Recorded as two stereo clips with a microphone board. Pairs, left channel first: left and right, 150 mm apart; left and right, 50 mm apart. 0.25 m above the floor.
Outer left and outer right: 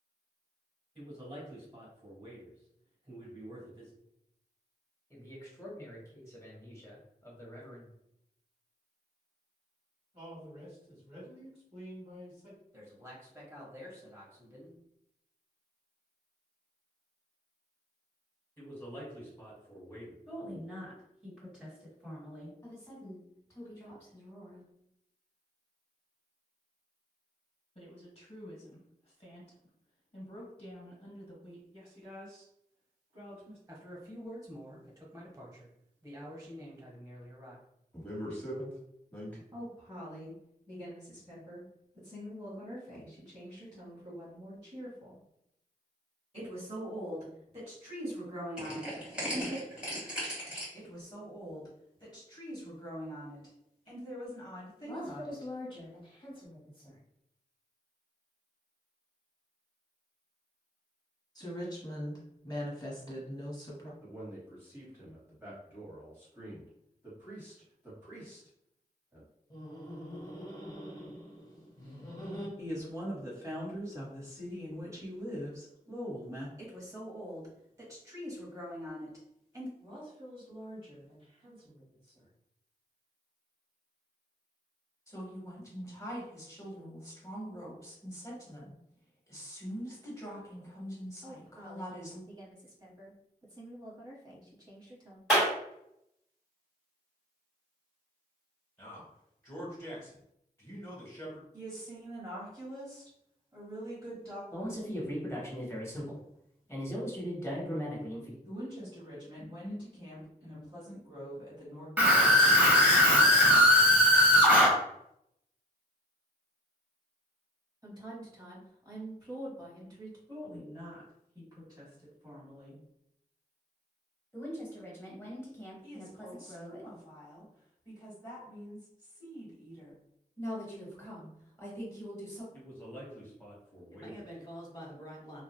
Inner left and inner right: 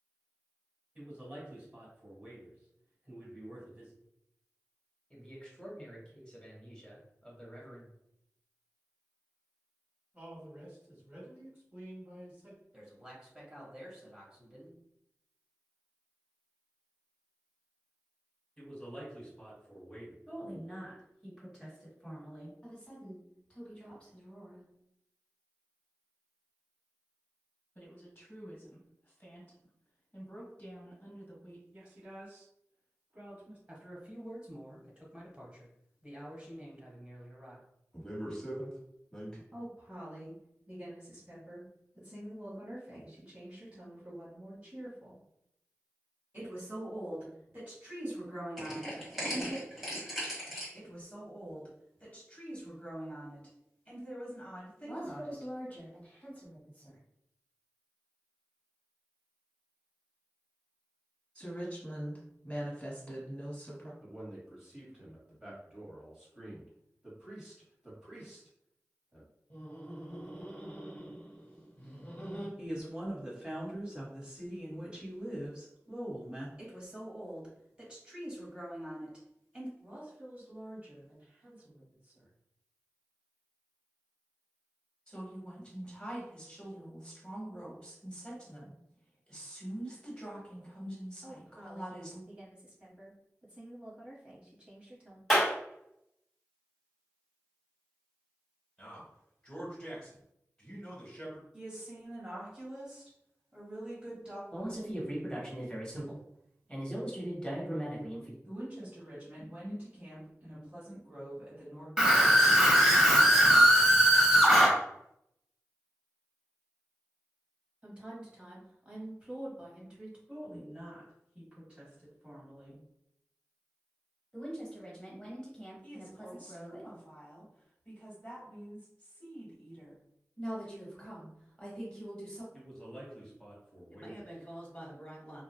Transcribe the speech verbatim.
It was a likely spot for waiters and would be worth a visit. In the extraordinary case of amnesia of the Reverend... All the rest is readily explained by such... There's a black speck out there, said Oxenden. It was a likely spot for waiters. Surely not, he protested formally. Of a sudden, Toby drops his roar. But it was a truism, a phantom, and broke down under the weight. Yes, he does, growled Mister After a few words more, I took my departure, the hour she named having nearly arrived. November seventh, nineteen... Oh, Polly, began Missus Pepper, but seeing the look on her face, she changed her tone for one more cheerful. It was so old that trees were growing on it. It was so old that trees were growing on it, and there was an odd thing about it. Was larger and handsomer than Sir. Sir Richmond manifested no surprise. When they perceived him at the back door, all screamed, "The priest! The priest!" And he is one of the founders of the city in which he lives, Lowell, Matt. It was so old that trees were growing on it, and Rossville is larger and handsomer than Sir. So he went and tied his children with strong ropes and said to them, "As soon as the Draken comes in sight, oh, call out his..." began Missus Pepper, but seeing the look on her face, she changed her tone. Now, George Jackson, do you know the shepherd? He is seeing an oculist, a really good doctor. Philosophy of reproduction is very simple, and is illustrated diagrammatically in figure. The Winchester Regiment went into camp in a pleasant grove at the north. From time to time, I am implored by him to return. Surely not, he protested formally. The Winchester Regiment went into camp he in a pleasant grove. Spermophile, because that means seed eater. Now that you have come, I think you will do something. It was a likely spot for waiters. It may have been caused by the bright light.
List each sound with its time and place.
0.9 s a man speaking: 40° right (ahead or behind), 2.0 m
5.1 s a man speaking: 20° left (ahead or behind), 1.0 m
10.1 s a man speaking: 45° right (ahead or behind), 1.9 m
12.7 s a man speaking: 20° right (ahead or behind), 0.9 m
18.6 s a man speaking: 15° left (ahead or behind), 1.5 m
20.3 s a woman speaking: centre (ahead or behind), 1.5 m
22.6 s a woman speaking: 20° left (ahead or behind), 1.7 m
27.8 s a woman speaking: 45° left (ahead or behind), 1.4 m
31.7 s a woman speaking: 45° right (ahead or behind), 1.6 m
33.7 s a man speaking: 25° right (ahead or behind), 1.1 m
37.9 s a man speaking: 10° left (ahead or behind), 1.2 m
39.5 s a woman speaking: 35° right (ahead or behind), 1.8 m
46.3 s a woman speaking: 45° right (ahead or behind), 1.8 m
48.6 s crushing: 5° right (ahead or behind), 1.2 m
50.7 s a woman speaking: 30° left (ahead or behind), 1.4 m
54.8 s a woman speaking: 35° left (ahead or behind), 1.8 m
61.4 s a woman speaking: 30° left (ahead or behind), 1.1 m
64.0 s a man speaking: 15° right (ahead or behind), 1.4 m
69.5 s laughter: 25° left (ahead or behind), 1.0 m
72.6 s a woman speaking: 20° right (ahead or behind), 1.2 m
76.6 s a woman speaking: 20° right (ahead or behind), 1.0 m
79.8 s a woman speaking: 35° right (ahead or behind), 1.3 m
85.1 s a woman speaking: 20° left (ahead or behind), 1.2 m
91.2 s a woman speaking: 25° right (ahead or behind), 1.2 m
95.3 s a clap: 5° right (ahead or behind), 1.5 m
98.8 s a man speaking: 15° left (ahead or behind), 1.0 m
101.5 s a woman speaking: 25° right (ahead or behind), 1.2 m
104.5 s a man speaking: 20° left (ahead or behind), 0.9 m
108.5 s a woman speaking: 35° right (ahead or behind), 1.9 m
112.0 s a scream: 10° right (ahead or behind), 0.9 m
117.8 s a woman speaking: 25° right (ahead or behind), 1.1 m
120.3 s a woman speaking: 25° right (ahead or behind), 1.9 m
124.3 s a woman speaking: 15° left (ahead or behind), 0.9 m
125.8 s a woman speaking: 25° left (ahead or behind), 1.4 m
130.4 s a woman speaking: 20° left (ahead or behind), 1.3 m
132.5 s a man speaking: 10° left (ahead or behind), 1.3 m
133.9 s a man speaking: 25° left (ahead or behind), 1.2 m